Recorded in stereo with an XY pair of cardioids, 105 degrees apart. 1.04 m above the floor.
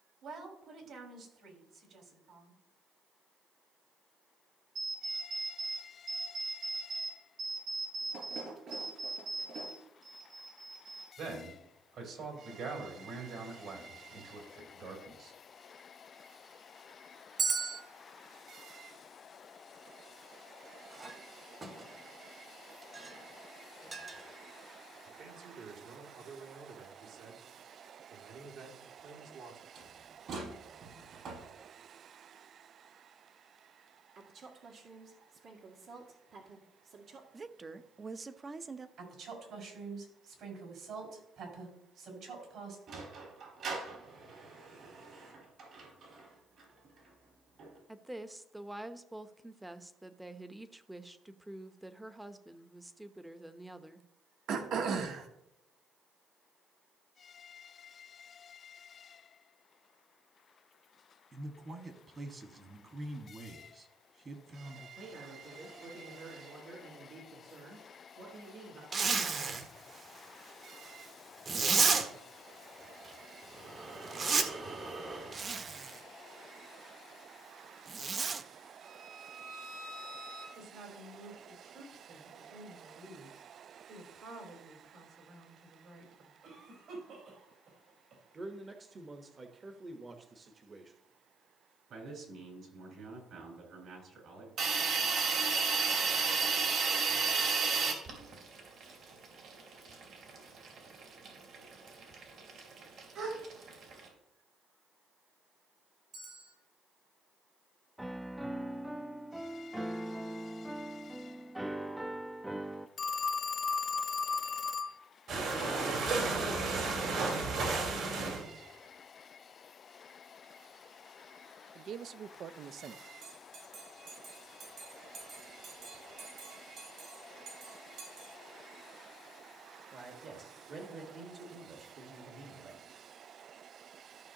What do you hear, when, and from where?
0.2 s a woman speaking: 60° right, 4 m
4.8 s an alarm clock: 55° right, 5.5 m
11.2 s a man speaking: 60° right, 4 m
17.4 s a bell: 40° right, 1.8 m
20.9 s a clink: 25° right, 1.4 m
25.1 s a man speaking: 65° right, 2.5 m
29.8 s a door slam: 55° right, 5.5 m
34.1 s a woman speaking: 65° right, 2 m
37.3 s a woman speaking: 25° right, 0.7 m
39.0 s a woman speaking: 65° right, 5.5 m
42.9 s a sliding door: 60° right, 4.5 m
47.9 s a woman speaking: 5° right, 0.9 m
54.5 s throat clearing: 70° right, 1.2 m
61.3 s a man speaking: 30° right, 1.7 m
65.0 s a man speaking: 50° right, 3 m
68.9 s a zipper: 40° right, 1.4 m
73.4 s breathing: 35° right, 1.8 m
75.3 s a zipper: 35° right, 0.6 m
78.8 s a violin: 65° right, 2.5 m
80.5 s a woman speaking: 65° right, 5.5 m
86.4 s a cough: 60° right, 4.5 m
88.3 s a man speaking: 25° right, 1.2 m
91.9 s a man speaking: 60° right, 5 m
94.6 s a hiss: 65° right, 2.5 m
98.0 s boiling: 60° right, 3.5 m
103.2 s a gasp: 65° right, 4.5 m
106.1 s a bell: 55° right, 5.5 m
108.0 s a piano: 5° right, 0.5 m
113.0 s a phone ringing: 40° left, 0.6 m
115.3 s breathing: 60° right, 3.5 m
121.8 s a man speaking: 55° right, 0.5 m
123.2 s a bell: 55° right, 2.5 m
129.9 s a man speaking: 50° right, 1.9 m